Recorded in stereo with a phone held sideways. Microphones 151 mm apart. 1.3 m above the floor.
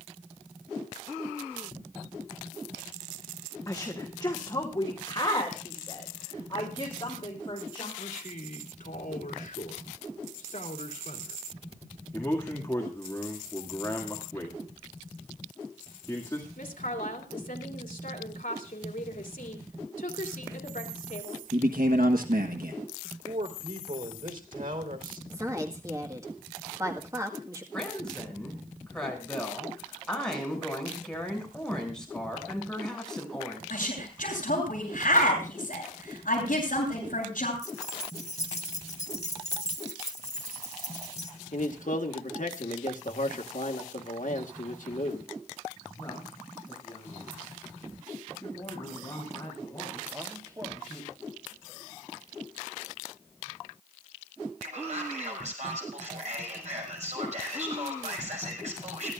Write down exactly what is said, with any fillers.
I should just hope we had, he said. I'd give something for the jump. Was he tall or short? Stout or slender? He motioned towards the room where Graham must wait. He insisted. Miss Carlyle, descending in the startling costume the reader has seen, took her seat at the breakfast table. He became an honest man again. Poor people in this town are... Besides, he added, five o'clock, we should... Branson, cried Belle, I am going to carry an orange scarf and perhaps an orange... I should just hope we had, he said. I'd give something for a job. He needs clothing to protect him against the harsher climates of the lands to which he moved. Well, responsible for any impairments or damage caused by excessive exposure.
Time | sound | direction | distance
3.7 | a woman speaking | 25° left (ahead or behind) | 1.2 m
8.0 | a man speaking | 70° left (ahead or behind) | 2.5 m
12.1 | a man speaking | 20° left (ahead or behind) | 2 m
16.6 | a woman speaking | 75° left (ahead or behind) | 2.5 m
21.5 | a man speaking | 85° right | 1.2 m
23.0 | a man speaking | 80° right | 3.5 m
25.3 | a woman speaking | 20° right (ahead or behind) | 1.5 m
27.7 | a woman speaking | 5° left (ahead or behind) | 7 m
33.7 | a woman speaking | 70° left (ahead or behind) | 9 m
37.6 | keys jangling | 50° left (ahead or behind) | 1.6 m
41.5 | a man speaking | 65° left (ahead or behind) | 1.6 m
46.0 | a man speaking | 20° left (ahead or behind) | 8.5 m
50.1 | a man speaking | 25° right (ahead or behind) | 3 m
54.6 | a man speaking | 55° right (ahead or behind) | 6 m